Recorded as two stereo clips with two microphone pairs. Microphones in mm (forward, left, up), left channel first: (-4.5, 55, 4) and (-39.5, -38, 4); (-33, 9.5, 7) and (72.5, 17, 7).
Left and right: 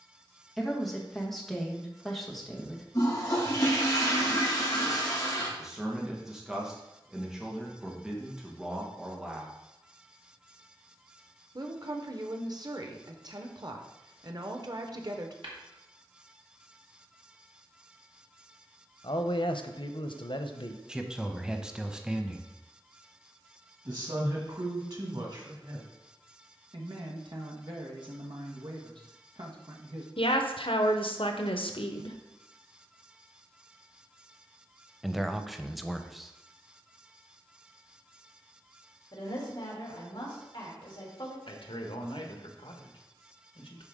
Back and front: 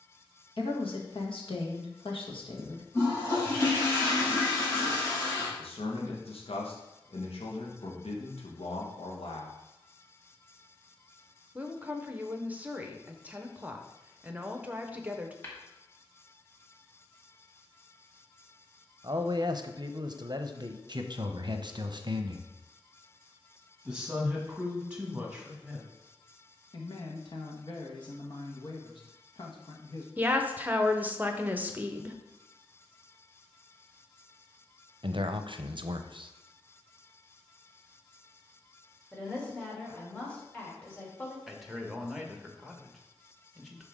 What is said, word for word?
Ever was it fast Dave, fleshless David? The sermon is discussed and the children forbidden to romp or laugh. We will come for you in the Surrey at ten o'clock and all drive together. To... All we ask of people is to let us be. Ships overhead still standing. The sun had proved too much for him. In man, talent varies and the mind wavers. Consequently, his... He asked Howard to slacken his speed. And their auction is worse. But in this matter, I must act as I fully... I tarried all night at her cottage, and she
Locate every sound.
0.6 s a woman speaking: 160° left, 1.6 m
2.9 s a toilet flushing: 125° left, 3.5 m
5.6 s a man speaking: 165° left, 1.3 m
11.6 s a woman speaking: 70° right, 1.0 m
15.4 s tapping: 110° right, 1.8 m
19.0 s a man speaking: 45° left, 0.7 m
20.9 s a man speaking: 30° right, 0.8 m
23.9 s a woman speaking: 75° right, 2 m
26.7 s a man speaking: 140° right, 1.4 m
30.2 s a woman speaking: 75° left, 0.9 m
35.0 s a man speaking: 20° right, 0.7 m
39.1 s a woman speaking: 110° left, 3 m
41.5 s a man speaking: 95° left, 1.5 m